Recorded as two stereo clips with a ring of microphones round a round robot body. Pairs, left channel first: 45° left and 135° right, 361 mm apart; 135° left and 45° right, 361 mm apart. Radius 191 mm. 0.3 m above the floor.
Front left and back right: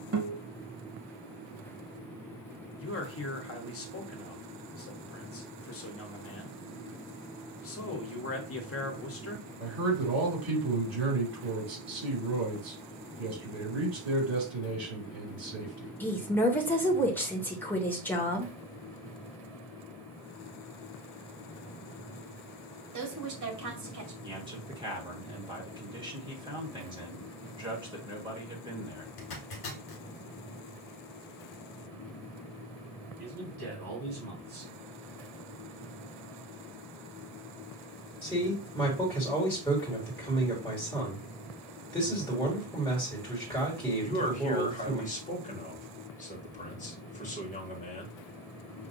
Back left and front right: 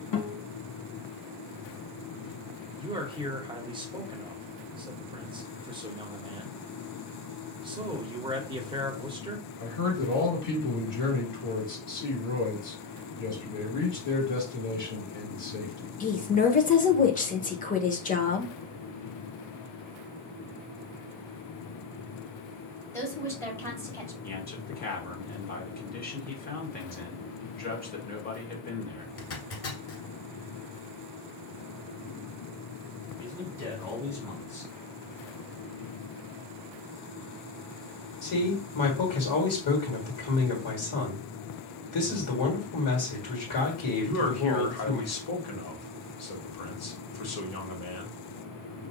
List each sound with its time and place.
0.1 s a guitar: 170° left, 1.1 m
2.8 s a man speaking: 25° left, 1.0 m
9.6 s a man speaking: 175° left, 3 m
16.0 s a woman speaking: 120° left, 0.9 m
22.9 s a woman speaking: 145° right, 2.0 m
24.2 s a man speaking: 165° left, 1.4 m
29.2 s a zipper: 80° left, 1.3 m
33.2 s a man speaking: 145° right, 2.5 m
38.2 s a man speaking: 130° left, 1.7 m
44.0 s a man speaking: 110° left, 1.3 m